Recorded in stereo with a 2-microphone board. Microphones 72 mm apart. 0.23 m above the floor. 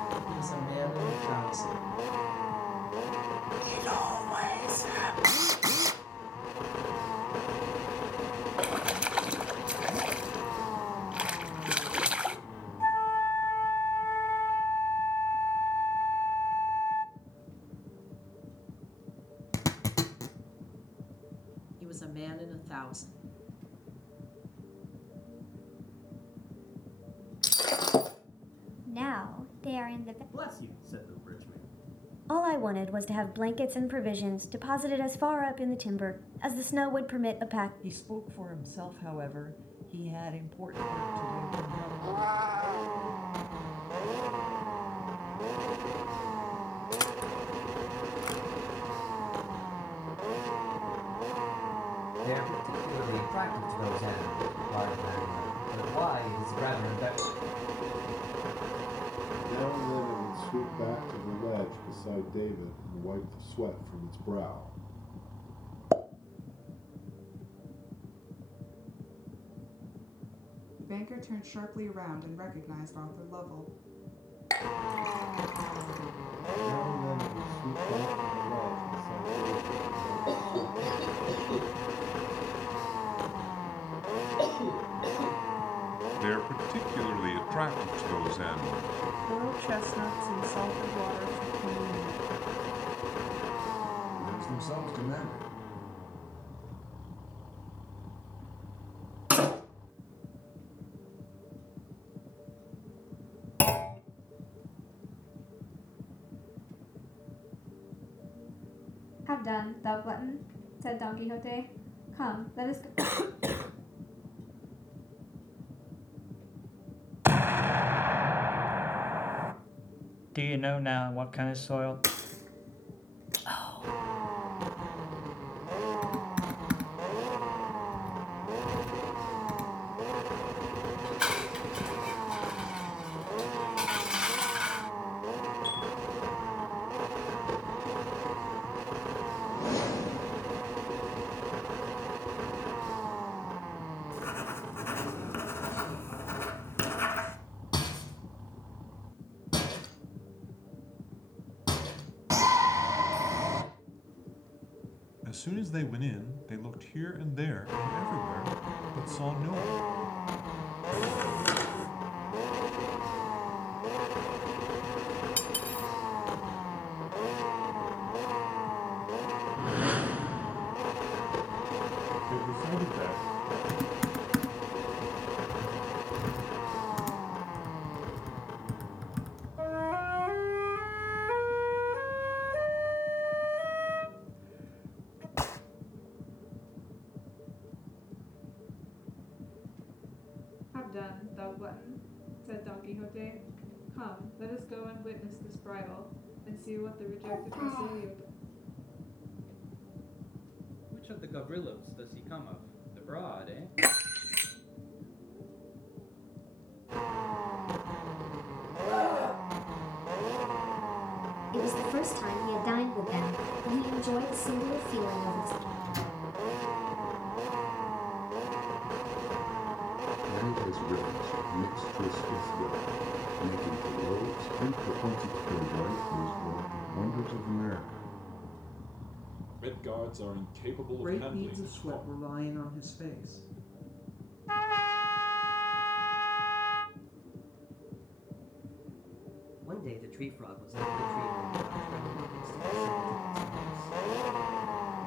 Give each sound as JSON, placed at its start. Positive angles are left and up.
{"t": 0.3, "sound": "a woman speaking", "side_deg": 55, "distance_m": 4.5}
{"t": 3.6, "sound": "whispering", "side_deg": -25, "distance_m": 1.2}
{"t": 5.2, "sound": "a drill", "side_deg": -55, "distance_m": 0.7}
{"t": 8.6, "sound": "a splash", "side_deg": -15, "distance_m": 0.8}
{"t": 12.8, "sound": "a flute", "side_deg": 35, "distance_m": 0.9}
{"t": 19.5, "sound": "a zipper", "side_deg": 50, "distance_m": 1.0}
{"t": 21.8, "sound": "a woman speaking", "side_deg": -5, "distance_m": 3.0}
{"t": 27.4, "sound": "breaking glass", "side_deg": 75, "distance_m": 1.7}
{"t": 28.9, "sound": "a woman speaking", "side_deg": -20, "distance_m": 1.4}
{"t": 30.3, "sound": "a man speaking", "side_deg": 55, "distance_m": 3.5}
{"t": 32.3, "sound": "a woman speaking", "side_deg": -20, "distance_m": 1.1}
{"t": 37.8, "sound": "a woman speaking", "side_deg": -25, "distance_m": 1.0}
{"t": 42.0, "sound": "a cat meowing", "side_deg": -75, "distance_m": 0.6}
{"t": 46.9, "sound": "crushing", "side_deg": 70, "distance_m": 0.5}
{"t": 52.2, "sound": "a man speaking", "side_deg": 40, "distance_m": 8.0}
{"t": 57.2, "sound": "a cowbell", "side_deg": -40, "distance_m": 0.6}
{"t": 59.5, "sound": "a man speaking", "side_deg": 65, "distance_m": 5.0}
{"t": 65.9, "sound": "a pop", "side_deg": -40, "distance_m": 0.7}
{"t": 70.8, "sound": "a woman speaking", "side_deg": -50, "distance_m": 2.5}
{"t": 74.5, "sound": "a clink", "side_deg": 60, "distance_m": 3.0}
{"t": 76.6, "sound": "a man speaking", "side_deg": 50, "distance_m": 5.0}
{"t": 80.3, "sound": "a cough", "side_deg": 70, "distance_m": 4.5}
{"t": 86.2, "sound": "a man speaking", "side_deg": 10, "distance_m": 1.1}
{"t": 89.3, "sound": "a woman speaking", "side_deg": -30, "distance_m": 1.5}
{"t": 94.1, "sound": "a man speaking", "side_deg": 45, "distance_m": 7.5}
{"t": 99.3, "sound": "a door slam", "side_deg": -20, "distance_m": 2.0}
{"t": 103.6, "sound": "a clunk", "side_deg": 25, "distance_m": 0.9}
{"t": 109.3, "sound": "a woman speaking", "side_deg": 45, "distance_m": 1.8}
{"t": 113.0, "sound": "a cough", "side_deg": -35, "distance_m": 1.7}
{"t": 117.2, "sound": "an explosion", "side_deg": -30, "distance_m": 0.9}
{"t": 120.3, "sound": "a man speaking", "side_deg": 15, "distance_m": 1.2}
{"t": 122.0, "sound": "a pop", "side_deg": -45, "distance_m": 1.5}
{"t": 123.5, "sound": "whispering", "side_deg": 25, "distance_m": 1.4}
{"t": 126.0, "sound": "typing on a keyboard", "side_deg": -15, "distance_m": 1.3}
{"t": 131.0, "sound": "dishes clattering", "side_deg": -10, "distance_m": 0.7}
{"t": 135.6, "sound": "a chime", "side_deg": 60, "distance_m": 5.0}
{"t": 139.4, "sound": "a whoosh", "side_deg": 45, "distance_m": 7.0}
{"t": 144.1, "sound": "writing", "side_deg": 35, "distance_m": 1.7}
{"t": 147.7, "sound": "a rattle", "side_deg": 80, "distance_m": 6.0}
{"t": 152.3, "sound": "a shout", "side_deg": -45, "distance_m": 1.9}
{"t": 155.2, "sound": "a man speaking", "side_deg": 0, "distance_m": 1.1}
{"t": 160.9, "sound": "a crack", "side_deg": 30, "distance_m": 3.0}
{"t": 165.4, "sound": "cutlery clinking", "side_deg": 25, "distance_m": 0.5}
{"t": 169.6, "sound": "a whoosh", "side_deg": -20, "distance_m": 1.9}
{"t": 172.3, "sound": "a man speaking", "side_deg": -30, "distance_m": 2.5}
{"t": 173.7, "sound": "typing on a keyboard", "side_deg": 0, "distance_m": 1.6}
{"t": 179.6, "sound": "a flute", "side_deg": -30, "distance_m": 0.7}
{"t": 185.4, "sound": "a gunshot", "side_deg": 40, "distance_m": 1.1}
{"t": 190.7, "sound": "a woman speaking", "side_deg": 10, "distance_m": 2.5}
{"t": 197.2, "sound": "a child speaking", "side_deg": 60, "distance_m": 7.5}
{"t": 200.9, "sound": "a man speaking", "side_deg": 25, "distance_m": 3.0}
{"t": 203.8, "sound": "a bell", "side_deg": -30, "distance_m": 1.0}
{"t": 208.9, "sound": "a scream", "side_deg": -35, "distance_m": 4.0}
{"t": 211.5, "sound": "a woman speaking", "side_deg": 30, "distance_m": 3.5}
{"t": 215.6, "sound": "a microwave", "side_deg": -55, "distance_m": 3.0}
{"t": 220.3, "sound": "a man speaking", "side_deg": 60, "distance_m": 4.0}
{"t": 225.0, "sound": "a man speaking", "side_deg": 20, "distance_m": 1.3}
{"t": 229.6, "sound": "a man speaking", "side_deg": -50, "distance_m": 4.5}
{"t": 231.0, "sound": "a woman speaking", "side_deg": 30, "distance_m": 2.0}
{"t": 234.5, "sound": "a trumpet", "side_deg": 40, "distance_m": 0.9}
{"t": 239.7, "sound": "a man speaking", "side_deg": -20, "distance_m": 2.5}